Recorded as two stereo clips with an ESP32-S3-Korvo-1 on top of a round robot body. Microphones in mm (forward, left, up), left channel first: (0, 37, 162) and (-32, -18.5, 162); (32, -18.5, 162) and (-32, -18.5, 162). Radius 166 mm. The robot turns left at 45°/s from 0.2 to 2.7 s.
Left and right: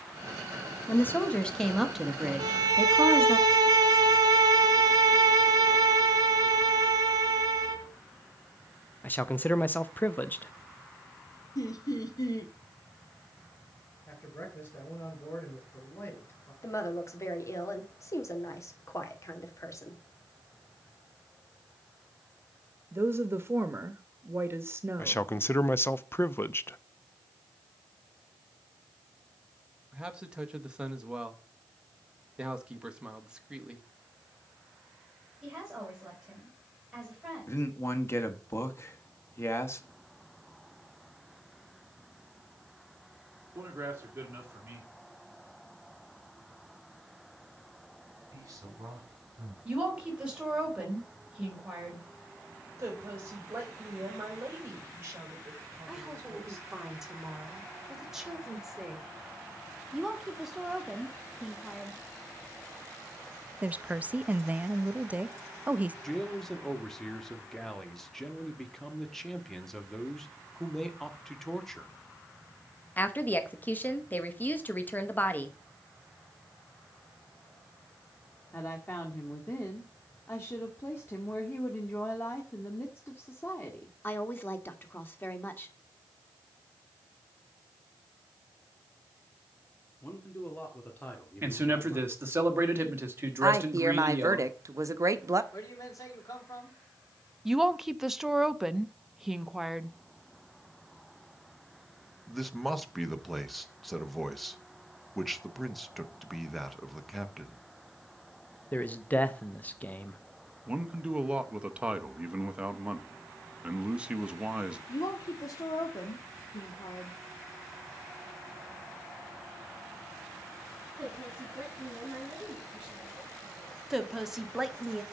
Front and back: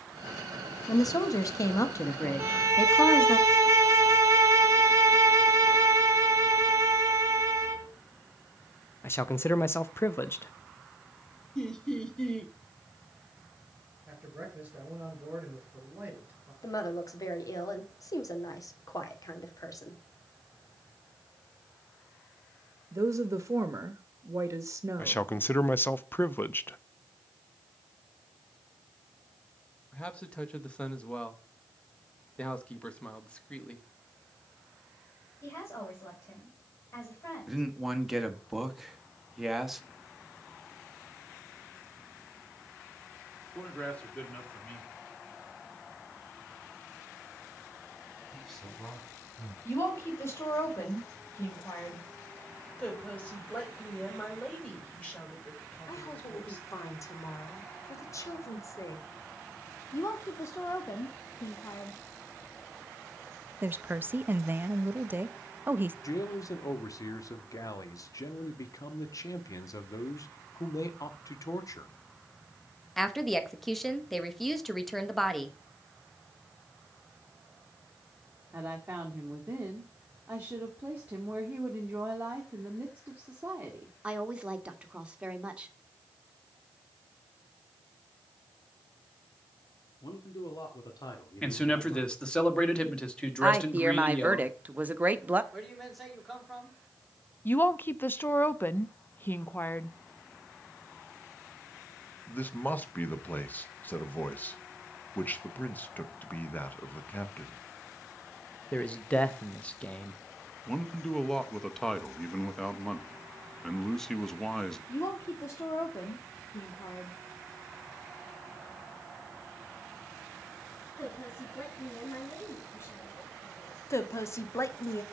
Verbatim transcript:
When the soldiers came up to the bridge, they caused the I shall consider myself privileged. After breakfast, I went on board and was delighted. The mother looks very ill and seems a nice, quiet kind of person. Those of the former, white as snow. I shall consider myself privileged. Perhaps a touch of the sun as well. The housekeeper smiled discreetly. He has always liked him, as a friend. Didn't one get a book? He asked. Photographs are good enough for me. You won't keep the store open? He inquired. The pussy blatantly and my lady, he shouted at the I hope it will be fine tomorrow, for the children's sake. You won't keep the store open? He inquired. There's Percy and Van and little Dick. Oh, he's... Jailers and overseers of galleys generally become the champions of those whom they ought to torture. After the execution, they refused to return the body. Had I found him within, I should have placed him where he would enjoy life in the midst of society. I always liked Doctor Cross very much. One can do a lot with a title. And soon after this, the celebrated hypnotist who dressed I in green and yellow... I fear my verdict was a great bluff. Where do you men say you come from? You won't keep the store open? He inquired. This must be the place, said a voice, which the prince took to be that of the captain. There is death in this game. One can do a lot with a title, even without money. And Lucy was wise. You won't keep the store open? He inquired. The Percy Blakeney and my lady, he shouted at the top of his... The Percy Blakeney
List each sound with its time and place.
0.9 s a woman speaking: 10° left, 1.2 m; by 3.4 s 70° right, 1.2 m
2.4 s a violin: 120° right, 0.6 m; by 7.9 s 135° right, 0.6 m
9.0 s a man speaking: 15° left, 0.6 m
11.6 s laughter: 80° left, 1.6 m
14.1 s a man speaking: 120° left, 3 m
16.6 s a woman speaking: 25° left, 2.0 m
22.9 s a woman speaking: 160° right, 1.0 m
25.0 s a man speaking: 35° left, 0.7 m
29.9 s a man speaking: 55° right, 1.4 m
35.4 s a woman speaking: 40° right, 4 m
37.5 s a man speaking: 95° left, 1.5 m
43.5 s a man speaking: 70° right, 2.5 m
48.3 s a man speaking: 80° right, 5 m
49.6 s a woman speaking: 50° right, 4 m
52.8 s a woman speaking: 70° right, 5 m
55.9 s a woman speaking: 35° right, 2 m
59.9 s a woman speaking: 35° right, 1.1 m
63.6 s a woman speaking: 165° right, 0.6 m
66.0 s a man speaking: 25° right, 1.3 m
73.0 s a woman speaking: 85° left, 1.2 m
78.5 s a woman speaking: 115° left, 1.5 m
84.0 s a woman speaking: 110° left, 1.7 m
90.0 s a man speaking: 5° right, 1.7 m
91.4 s a man speaking: 75° right, 1.8 m
93.4 s a woman speaking: 120° right, 1.0 m
95.5 s a man speaking: 90° left, 3.5 m
97.5 s a woman speaking: 40° right, 0.8 m
102.3 s a man speaking: 30° right, 1.2 m
108.7 s a man speaking: 40° left, 0.9 m
110.7 s a man speaking: 70° right, 1.0 m
114.9 s a woman speaking: 45° left, 1.6 m
121.0 s a woman speaking: 50° right, 5.5 m
123.9 s a woman speaking: 35° right, 1.3 m